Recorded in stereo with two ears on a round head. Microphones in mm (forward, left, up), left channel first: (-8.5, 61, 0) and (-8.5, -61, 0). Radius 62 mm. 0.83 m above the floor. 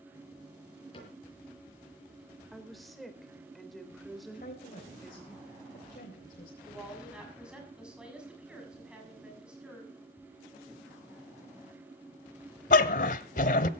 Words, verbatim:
I was sick and in prison. Jennings was. The wall did not present the slightest appearance of having been disturbed.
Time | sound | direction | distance
0.9 | a cupboard door | 40° left (ahead or behind) | 8 m
2.5 | a woman speaking | centre (ahead or behind) | 3.5 m
4.3 | a woman speaking | 65° left (ahead or behind) | 3.5 m
6.6 | a woman speaking | 5° right (ahead or behind) | 7 m
12.7 | a dog barking | 60° left (ahead or behind) | 1.0 m